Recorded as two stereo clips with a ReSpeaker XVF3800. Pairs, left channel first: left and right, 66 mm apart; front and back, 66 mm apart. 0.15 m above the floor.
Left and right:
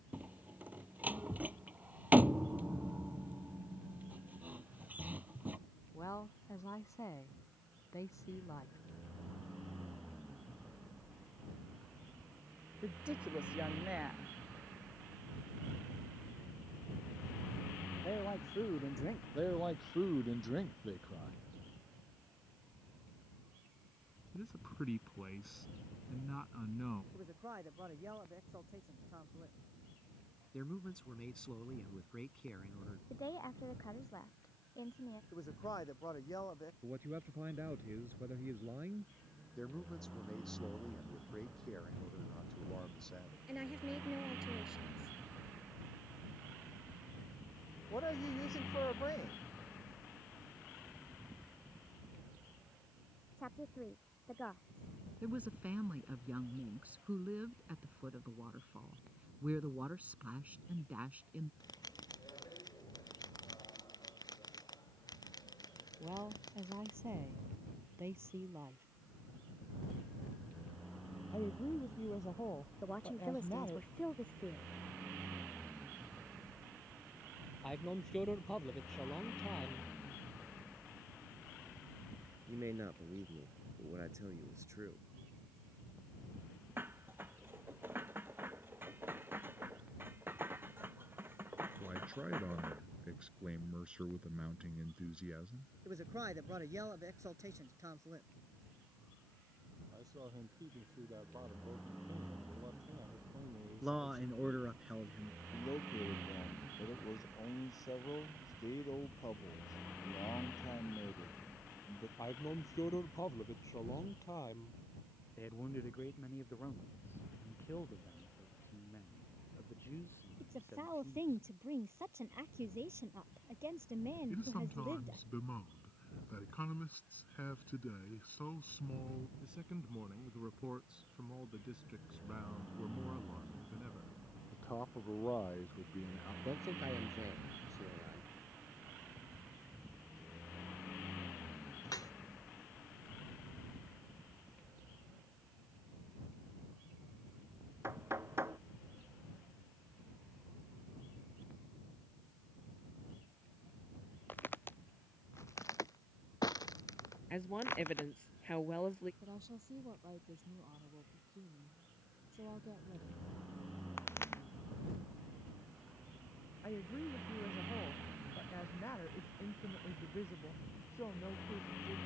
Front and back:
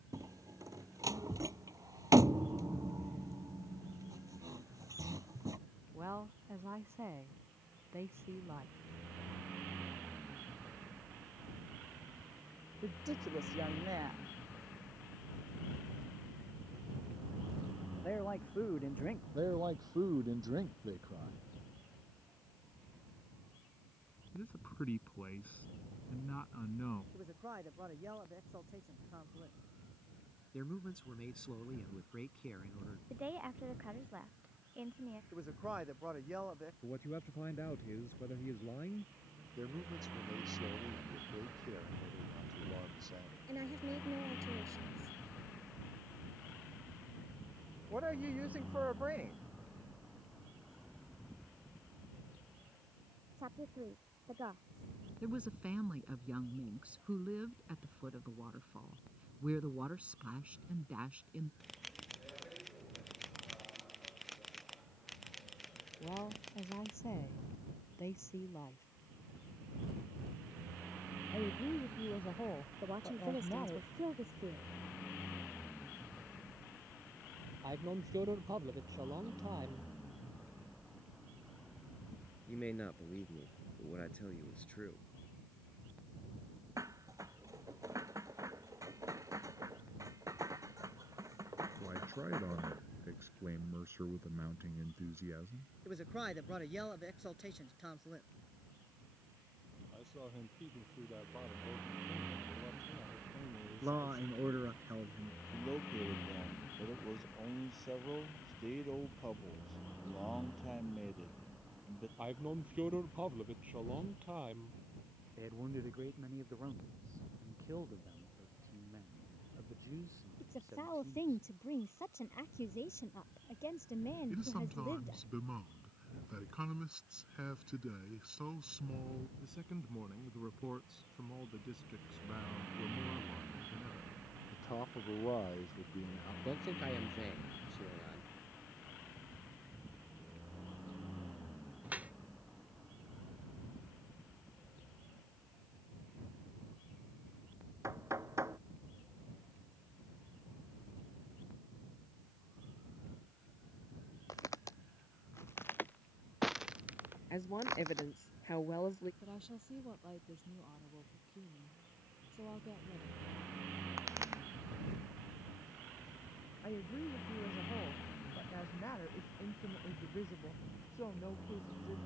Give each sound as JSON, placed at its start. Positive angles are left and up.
{"t": 0.1, "sound": "a door slam", "azimuth_deg": -150}
{"t": 5.9, "sound": "a woman speaking", "azimuth_deg": 130}
{"t": 12.8, "sound": "a woman speaking", "azimuth_deg": -160}
{"t": 18.0, "sound": "a man speaking", "azimuth_deg": 65}
{"t": 19.3, "sound": "a man speaking", "azimuth_deg": 180}
{"t": 24.3, "sound": "a man speaking", "azimuth_deg": 0}
{"t": 27.1, "sound": "a man speaking", "azimuth_deg": -135}
{"t": 30.5, "sound": "a man speaking", "azimuth_deg": 45}
{"t": 33.1, "sound": "a woman speaking", "azimuth_deg": 115}
{"t": 35.3, "sound": "a man speaking", "azimuth_deg": 105}
{"t": 36.8, "sound": "a man speaking", "azimuth_deg": -40}
{"t": 39.6, "sound": "a man speaking", "azimuth_deg": 175}
{"t": 43.5, "sound": "a woman speaking", "azimuth_deg": -165}
{"t": 47.9, "sound": "a woman speaking", "azimuth_deg": 115}
{"t": 53.4, "sound": "a woman speaking", "azimuth_deg": 165}
{"t": 55.2, "sound": "a woman speaking", "azimuth_deg": -130}
{"t": 61.6, "sound": "a bell", "azimuth_deg": 90}
{"t": 66.0, "sound": "a woman speaking", "azimuth_deg": -40}
{"t": 71.3, "sound": "a woman speaking", "azimuth_deg": 65}
{"t": 72.8, "sound": "a woman speaking", "azimuth_deg": 165}
{"t": 77.6, "sound": "a man speaking", "azimuth_deg": 175}
{"t": 82.5, "sound": "a man speaking", "azimuth_deg": -65}
{"t": 86.8, "sound": "dishes clattering", "azimuth_deg": -145}
{"t": 91.8, "sound": "a man speaking", "azimuth_deg": -155}
{"t": 95.8, "sound": "a man speaking", "azimuth_deg": -95}
{"t": 99.9, "sound": "a man speaking", "azimuth_deg": -95}
{"t": 103.8, "sound": "a man speaking", "azimuth_deg": -165}
{"t": 105.5, "sound": "a man speaking", "azimuth_deg": 90}
{"t": 112.2, "sound": "a man speaking", "azimuth_deg": 115}
{"t": 115.4, "sound": "a man speaking", "azimuth_deg": 145}
{"t": 120.4, "sound": "a woman speaking", "azimuth_deg": -45}
{"t": 124.3, "sound": "a man speaking", "azimuth_deg": 120}
{"t": 129.4, "sound": "a man speaking", "azimuth_deg": -110}
{"t": 134.5, "sound": "a man speaking", "azimuth_deg": 30}
{"t": 136.4, "sound": "a man speaking", "azimuth_deg": -85}
{"t": 141.8, "sound": "dripping", "azimuth_deg": 115}
{"t": 147.8, "sound": "knocking", "azimuth_deg": -135}
{"t": 154.3, "sound": "footsteps", "azimuth_deg": 30}
{"t": 157.3, "sound": "a woman speaking", "azimuth_deg": 20}
{"t": 159.2, "sound": "a woman speaking", "azimuth_deg": -100}
{"t": 164.0, "sound": "a pop", "azimuth_deg": 140}
{"t": 166.6, "sound": "a woman speaking", "azimuth_deg": 45}